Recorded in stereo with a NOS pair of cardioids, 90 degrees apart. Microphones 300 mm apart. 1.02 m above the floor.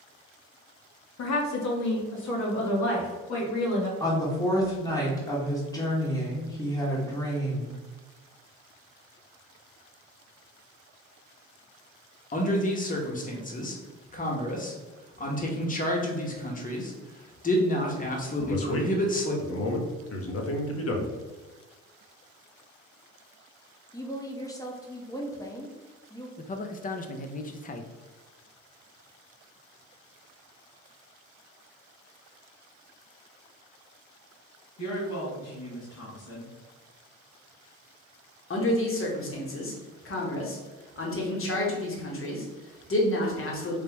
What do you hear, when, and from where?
1.2 s a woman speaking: 60° left, 0.8 m; by 3.9 s 75° left, 2 m
4.0 s a woman speaking: 10° left, 1.1 m
12.3 s a man speaking: 25° left, 1.1 m
18.4 s a man speaking: 50° left, 1.0 m
23.9 s a woman speaking: 10° left, 0.9 m
26.4 s a man speaking: 30° left, 0.5 m
34.8 s a woman speaking: 60° left, 2.0 m
38.5 s a man speaking: 45° left, 1.3 m